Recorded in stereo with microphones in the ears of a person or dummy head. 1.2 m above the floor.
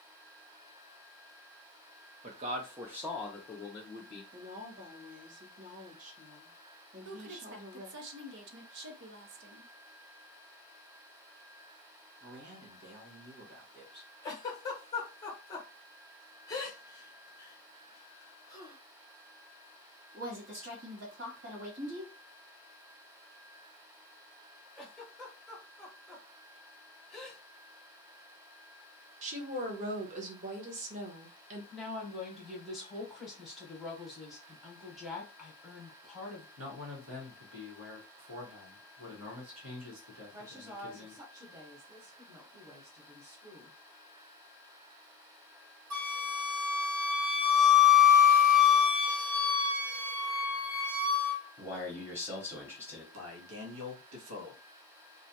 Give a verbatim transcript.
But God foresaw that the woman would be in all thy ways acknowledged now. Who could expect that such an engagement should be lasting? Rhiannon and Dale knew about this. Was it the striking of the clock that awakened you? She wore a robe as white as snow. And now I'm going to give this whole Christmas to the Ruggleses, and Uncle Jack, I've earned part of... Not one of them could be aware beforehand what enormous changes the death of them gives in. Such a day as this could not be wasted in school. Why are you yourself so interested? By Daniel Defoe.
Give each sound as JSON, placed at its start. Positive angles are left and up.
{"t": 2.2, "sound": "a man speaking", "side_deg": -35, "distance_m": 0.6}
{"t": 4.3, "sound": "a woman speaking", "side_deg": -40, "distance_m": 1.1}
{"t": 7.0, "sound": "a woman speaking", "side_deg": -55, "distance_m": 0.6}
{"t": 12.2, "sound": "a man speaking", "side_deg": -50, "distance_m": 1.1}
{"t": 14.2, "sound": "a giggle", "side_deg": 20, "distance_m": 0.7}
{"t": 20.1, "sound": "a woman speaking", "side_deg": -60, "distance_m": 1.2}
{"t": 24.8, "sound": "a giggle", "side_deg": 5, "distance_m": 0.8}
{"t": 29.2, "sound": "a woman speaking", "side_deg": -35, "distance_m": 0.9}
{"t": 31.7, "sound": "a woman speaking", "side_deg": 0, "distance_m": 0.9}
{"t": 36.6, "sound": "a man speaking", "side_deg": -70, "distance_m": 1.4}
{"t": 40.2, "sound": "a woman speaking", "side_deg": -15, "distance_m": 0.8}
{"t": 45.9, "sound": "a flute", "side_deg": -65, "distance_m": 1.5}
{"t": 51.6, "sound": "a man speaking", "side_deg": -15, "distance_m": 0.9}
{"t": 53.1, "sound": "a man speaking", "side_deg": -75, "distance_m": 0.9}